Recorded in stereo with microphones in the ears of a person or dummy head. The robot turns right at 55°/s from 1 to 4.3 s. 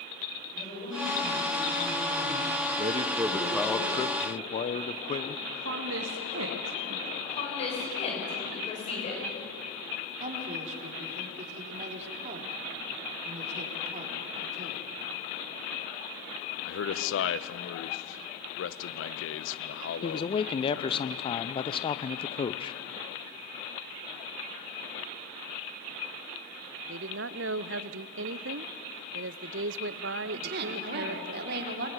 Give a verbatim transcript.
Ready for the power trip, inquired the Quentin. On this hint, on this hint, he proceeded. Unfinished with me think they take another's coat, and they take the coat to take. I heard a sigh from Maurice, rested my gaze from the hollow. He was awakened after some time by the stopping of the coach. They did not know how to do anything, and as the days went by, it became apparent that Elena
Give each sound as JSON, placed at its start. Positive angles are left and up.
{"t": 0.5, "sound": "a man speaking", "azimuth_deg": 30, "distance_m": 9.0}
{"t": 2.8, "sound": "a man speaking", "azimuth_deg": -30, "distance_m": 0.9}
{"t": 5.5, "sound": "a woman speaking", "side_deg": -85, "distance_m": 2.0}
{"t": 7.2, "sound": "a woman speaking", "side_deg": 25, "distance_m": 7.0}
{"t": 10.2, "sound": "a woman speaking", "side_deg": -30, "distance_m": 4.0}
{"t": 16.6, "sound": "a man speaking", "side_deg": 75, "distance_m": 1.1}
{"t": 20.0, "sound": "a man speaking", "side_deg": 20, "distance_m": 0.6}
{"t": 26.9, "sound": "a woman speaking", "side_deg": -60, "distance_m": 0.6}
{"t": 30.3, "sound": "a woman speaking", "side_deg": -50, "distance_m": 3.0}